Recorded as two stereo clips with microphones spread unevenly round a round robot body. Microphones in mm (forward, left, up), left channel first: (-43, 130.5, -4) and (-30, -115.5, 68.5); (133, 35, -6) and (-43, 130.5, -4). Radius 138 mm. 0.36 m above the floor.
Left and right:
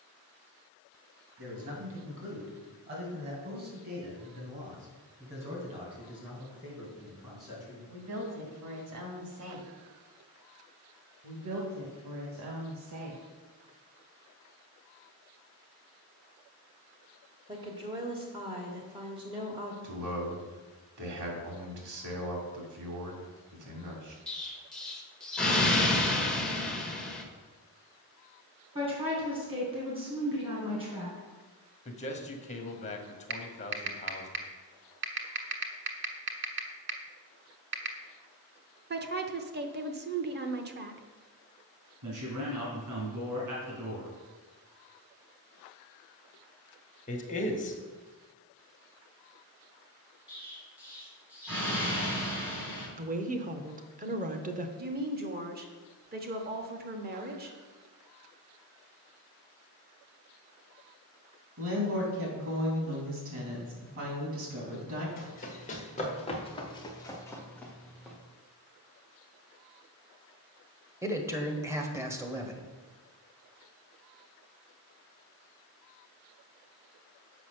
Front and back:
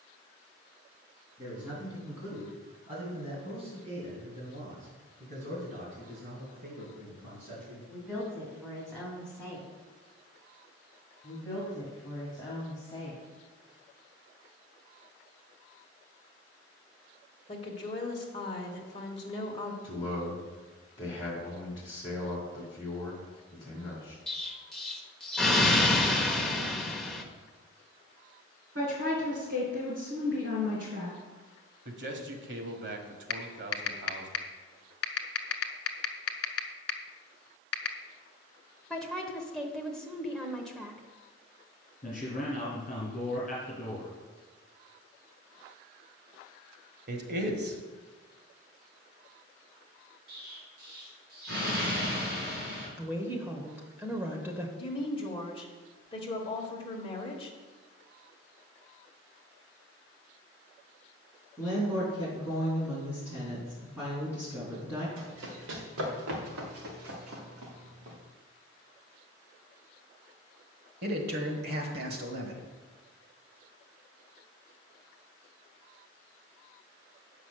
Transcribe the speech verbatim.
There is nothing to conclude, other than that most of the data have been lost because orthodoxy does not look favorably upon such re- We built it for its own sake. We built it for its own sake. Like a joyless eye that finds no object. To love, they had only to sail up the fjord with a nudge. If I tried to escape, they would soon be on my track. Suggest you cable back the twenty thousand pounds. If I tried to escape, they would soon be on my track. Then she ran out and found door after door. It is. Away he hobbled and arrived at the... Do you mean, George, that you have offered her marriage? Landlord kept going among his tenants and finally discovered the diamond. It had turned half past eleven.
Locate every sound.
1.4 s a man speaking: 120° right, 3 m; by 7.8 s 170° right, 4.5 m
7.9 s a woman speaking: 115° right, 2.5 m
11.2 s a woman speaking: 95° right, 1.5 m
17.5 s a woman speaking: straight ahead, 1.2 m
19.8 s a man speaking: 100° right, 2.5 m
24.3 s an explosion: 55° left, 1.2 m
28.8 s a woman speaking: 160° right, 4 m
31.9 s a man speaking: 140° left, 1.6 m
33.3 s typing on a keyboard: 40° right, 0.9 m
38.9 s a woman speaking: 110° right, 0.9 m
42.0 s a man speaking: 90° right, 3.5 m
47.1 s a man speaking: 130° left, 1.7 m
50.3 s an explosion: 175° right, 3.5 m
53.0 s a woman speaking: 140° right, 0.9 m
54.8 s a woman speaking: 45° right, 1.2 m
61.6 s a woman speaking: 125° right, 4 m
65.2 s running footsteps: 150° left, 3.5 m; by 68.2 s 170° right, 3 m
71.0 s a man speaking: 175° right, 1.4 m